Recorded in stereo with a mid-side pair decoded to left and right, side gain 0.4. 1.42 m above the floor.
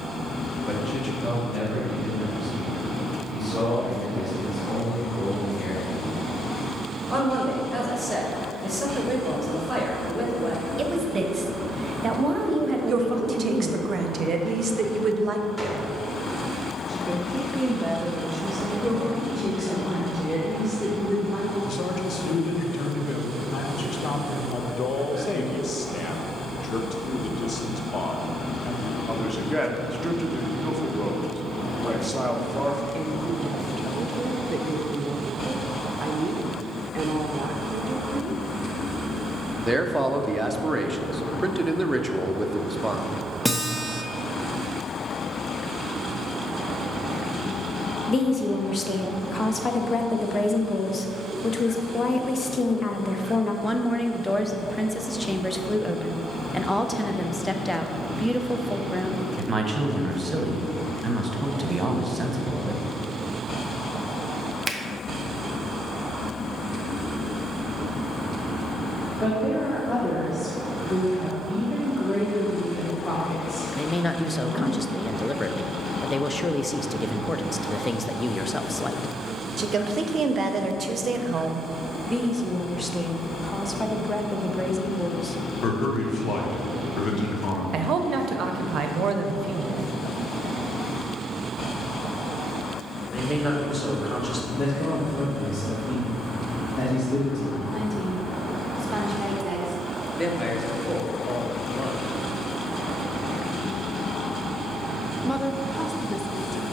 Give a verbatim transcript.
But Chichikov never needed rest. He saw in the distance only golden hair. On Monday, as I said, I set the wigwams on the fire and went away. It was this, that while you had... Your father takes for granted, at least, that you would like them. They can't be better than she said. Your father takes for granted, at least, that you would like them. Sergeant Stephen returned to building. Manager stopped him on the door, saying he snapped, jerked through the distance pond. Others again stripped to the beautiful roads, like exiled far from any good that you I need, and all that. There followed the aspirations, printed in the ritual with the response. These, you understand, caused by the breath of the brazen bulls, which was quietly stealing out of their forenoon. One morning, the doors of the princess's chambers flew open, and all ten of them stepped out, beautiful, full-grown. If my children are silly, I must hope to be always sensible of it. But there are others who have even greater legal profits. They may not do so consciously and deliberately, but they will surely cease to give importance to the things that you yourself slight. She completely abandoned her Tuesday at home. These, you understand, caused by the breath of the brazen bulls. Her hurried flight prevented harm. I hope not to occupy more than a few minutes. They may not do so consciously. Let go of the purpose of freedom. That is liberty. Nineteen. Spanish magazines. Vampires are full all blood. Mother, pass the biscuits.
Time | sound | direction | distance
0.7 | a man speaking | 25° left | 1.2 m
7.1 | a man speaking | 5° right | 1.7 m
10.8 | a woman speaking | 45° right | 0.9 m
12.9 | a woman speaking | 55° right | 0.7 m
15.6 | a gunshot | 5° right | 1.4 m
16.9 | a woman speaking | straight ahead | 1.0 m
18.8 | a woman speaking | 5° left | 1.7 m
21.6 | a man speaking | 60° left | 0.9 m
24.5 | a man speaking | 50° left | 0.9 m
29.1 | a man speaking | straight ahead | 1.0 m
32.9 | a woman speaking | 45° right | 0.6 m
39.6 | a man speaking | 10° right | 0.7 m
43.5 | a guitar | 5° left | 0.7 m
48.1 | a woman speaking | 40° left | 0.9 m
53.6 | a woman speaking | 5° left | 0.7 m
59.4 | a man speaking | 30° right | 1.1 m
64.7 | a finger snap | 30° right | 0.8 m
69.2 | a woman speaking | 10° left | 1.6 m
73.8 | a man speaking | 20° left | 0.5 m
79.6 | a woman speaking | 55° right | 0.7 m
82.1 | a woman speaking | 10° left | 0.9 m
85.6 | a man speaking | 60° left | 1.2 m
87.7 | a man speaking | 70° right | 0.6 m
93.1 | a man speaking | straight ahead | 1.7 m
94.6 | a man speaking | 50° left | 1.8 m
97.7 | a woman speaking | 5° left | 1.9 m
100.2 | a man speaking | 15° left | 1.3 m
105.2 | a woman speaking | 10° left | 0.6 m